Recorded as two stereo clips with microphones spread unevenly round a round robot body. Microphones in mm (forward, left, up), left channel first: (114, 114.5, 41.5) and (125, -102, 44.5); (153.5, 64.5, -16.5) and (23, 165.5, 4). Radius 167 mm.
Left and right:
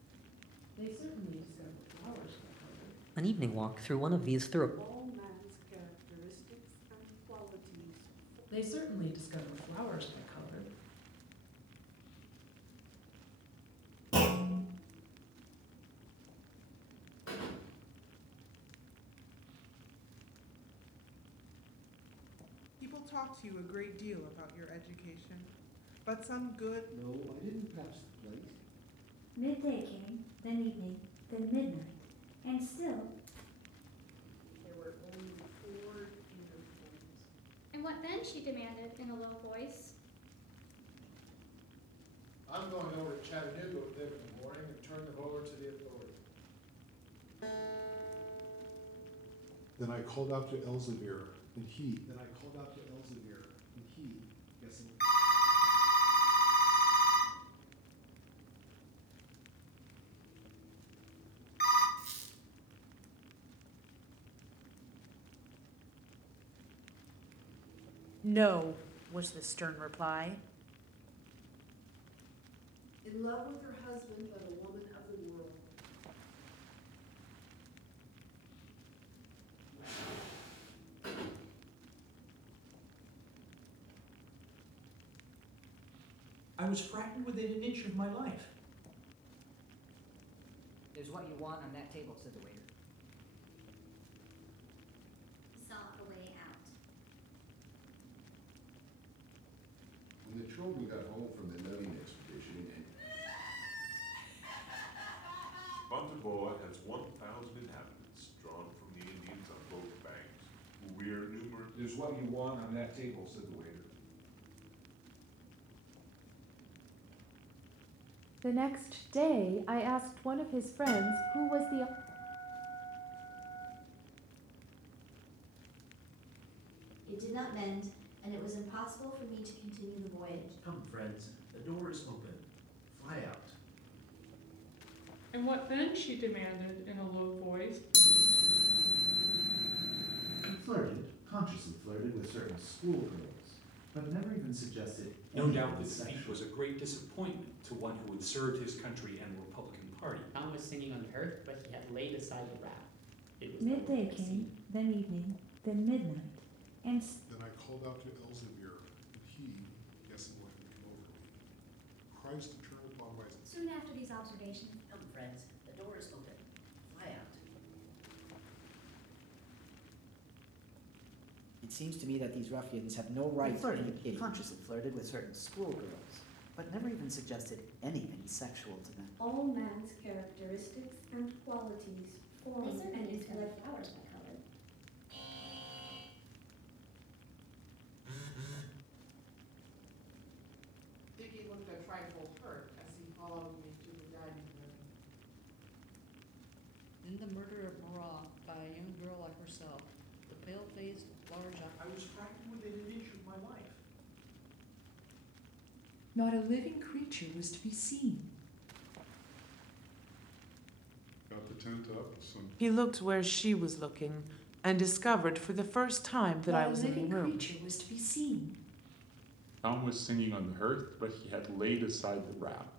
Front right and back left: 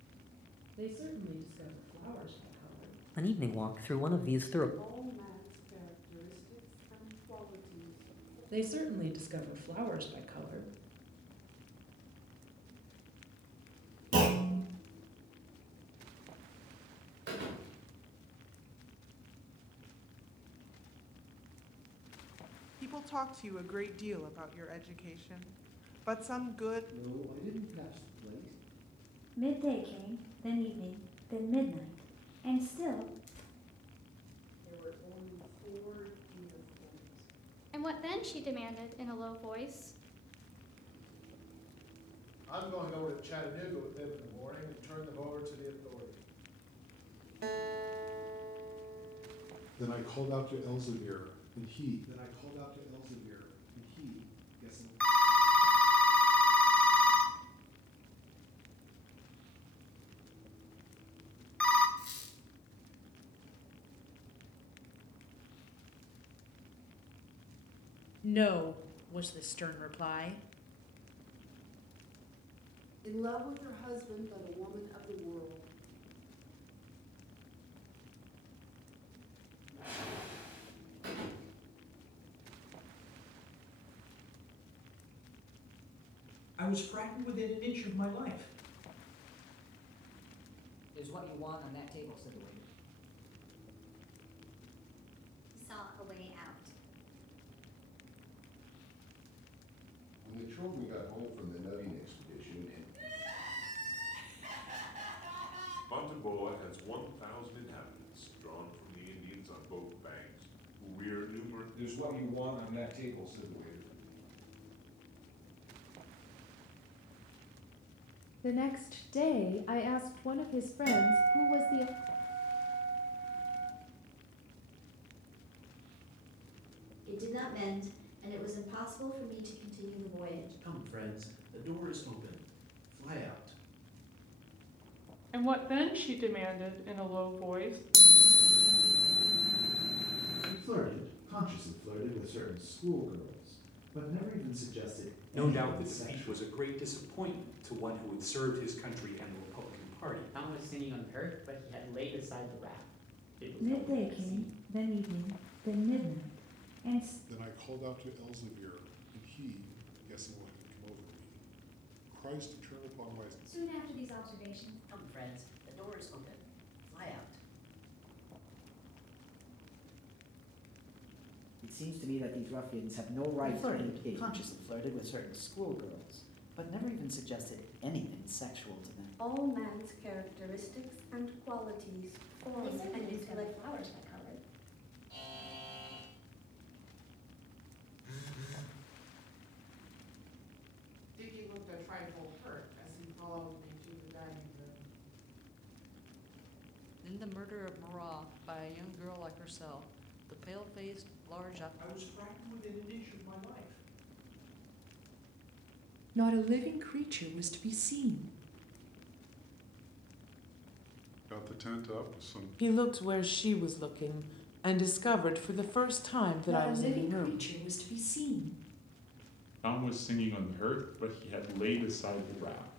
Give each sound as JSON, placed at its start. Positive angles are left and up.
{"t": 0.8, "sound": "a woman speaking", "azimuth_deg": 130, "distance_m": 0.9}
{"t": 3.2, "sound": "a man speaking", "azimuth_deg": 10, "distance_m": 0.7}
{"t": 4.8, "sound": "a woman speaking", "azimuth_deg": -75, "distance_m": 1.0}
{"t": 8.5, "sound": "a woman speaking", "azimuth_deg": 110, "distance_m": 1.3}
{"t": 14.1, "sound": "a clunk", "azimuth_deg": 175, "distance_m": 1.6}
{"t": 17.3, "sound": "a thud", "azimuth_deg": 150, "distance_m": 1.6}
{"t": 22.8, "sound": "a woman speaking", "azimuth_deg": 50, "distance_m": 0.7}
{"t": 26.9, "sound": "a man speaking", "azimuth_deg": -160, "distance_m": 0.7}
{"t": 29.4, "sound": "a woman speaking", "azimuth_deg": 55, "distance_m": 1.5}
{"t": 33.3, "sound": "tearing paper", "azimuth_deg": 10, "distance_m": 1.3}
{"t": 34.6, "sound": "a woman speaking", "azimuth_deg": 10, "distance_m": 4.0}
{"t": 37.7, "sound": "a woman speaking", "azimuth_deg": 50, "distance_m": 1.4}
{"t": 42.5, "sound": "a man speaking", "azimuth_deg": 35, "distance_m": 4.5}
{"t": 47.4, "sound": "a guitar", "azimuth_deg": 150, "distance_m": 0.5}
{"t": 49.8, "sound": "a man speaking", "azimuth_deg": 20, "distance_m": 1.1}
{"t": 52.1, "sound": "a man speaking", "azimuth_deg": -170, "distance_m": 0.9}
{"t": 55.0, "sound": "a phone ringing", "azimuth_deg": 45, "distance_m": 1.0}
{"t": 62.0, "sound": "a squeak", "azimuth_deg": -30, "distance_m": 1.7}
{"t": 68.2, "sound": "a woman speaking", "azimuth_deg": -5, "distance_m": 0.7}
{"t": 73.0, "sound": "a woman speaking", "azimuth_deg": 75, "distance_m": 3.0}
{"t": 79.7, "sound": "a whoosh", "azimuth_deg": 65, "distance_m": 2.5}
{"t": 81.0, "sound": "a thud", "azimuth_deg": 160, "distance_m": 3.0}
{"t": 86.6, "sound": "a man speaking", "azimuth_deg": -20, "distance_m": 2.5}
{"t": 90.9, "sound": "a man speaking", "azimuth_deg": 10, "distance_m": 1.4}
{"t": 95.5, "sound": "a woman speaking", "azimuth_deg": 55, "distance_m": 3.0}
{"t": 100.2, "sound": "a man speaking", "azimuth_deg": -145, "distance_m": 1.6}
{"t": 102.9, "sound": "crying", "azimuth_deg": 100, "distance_m": 2.0}
{"t": 105.9, "sound": "a man speaking", "azimuth_deg": 20, "distance_m": 2.5}
{"t": 111.7, "sound": "a man speaking", "azimuth_deg": -165, "distance_m": 3.0}
{"t": 118.4, "sound": "a woman speaking", "azimuth_deg": -5, "distance_m": 0.6}
{"t": 120.9, "sound": "a guitar", "azimuth_deg": 125, "distance_m": 4.0}
{"t": 127.1, "sound": "a woman speaking", "azimuth_deg": 125, "distance_m": 3.5}
{"t": 130.6, "sound": "a man speaking", "azimuth_deg": 115, "distance_m": 1.6}
{"t": 135.3, "sound": "a woman speaking", "azimuth_deg": 60, "distance_m": 1.6}
{"t": 137.9, "sound": "a chime", "azimuth_deg": 50, "distance_m": 1.3}
{"t": 140.4, "sound": "a man speaking", "azimuth_deg": -145, "distance_m": 1.8}
{"t": 145.3, "sound": "a man speaking", "azimuth_deg": 35, "distance_m": 3.0}
{"t": 150.3, "sound": "a man speaking", "azimuth_deg": -125, "distance_m": 1.2}
{"t": 153.6, "sound": "a woman speaking", "azimuth_deg": -150, "distance_m": 0.5}
{"t": 157.3, "sound": "a man speaking", "azimuth_deg": 105, "distance_m": 1.2}
{"t": 163.4, "sound": "a woman speaking", "azimuth_deg": -65, "distance_m": 1.3}
{"t": 164.9, "sound": "a man speaking", "azimuth_deg": 40, "distance_m": 4.5}
{"t": 171.6, "sound": "a man speaking", "azimuth_deg": -135, "distance_m": 0.6}
{"t": 173.4, "sound": "a man speaking", "azimuth_deg": 15, "distance_m": 1.5}
{"t": 179.2, "sound": "a woman speaking", "azimuth_deg": 45, "distance_m": 4.5}
{"t": 182.6, "sound": "a woman speaking", "azimuth_deg": 45, "distance_m": 4.5}
{"t": 185.1, "sound": "a buzzer", "azimuth_deg": -160, "distance_m": 2.0}
{"t": 188.0, "sound": "a phone buzzing", "azimuth_deg": -20, "distance_m": 1.5}
{"t": 191.2, "sound": "a woman speaking", "azimuth_deg": 175, "distance_m": 2.5}
{"t": 197.0, "sound": "a woman speaking", "azimuth_deg": 45, "distance_m": 1.1}
{"t": 201.8, "sound": "a man speaking", "azimuth_deg": -10, "distance_m": 3.5}
{"t": 206.2, "sound": "a woman speaking", "azimuth_deg": 140, "distance_m": 0.7}
{"t": 211.3, "sound": "a man speaking", "azimuth_deg": 50, "distance_m": 1.4}
{"t": 212.6, "sound": "a woman speaking", "azimuth_deg": 5, "distance_m": 0.7}
{"t": 216.5, "sound": "a woman speaking", "azimuth_deg": 5, "distance_m": 3.0}
{"t": 219.6, "sound": "a man speaking", "azimuth_deg": -20, "distance_m": 1.2}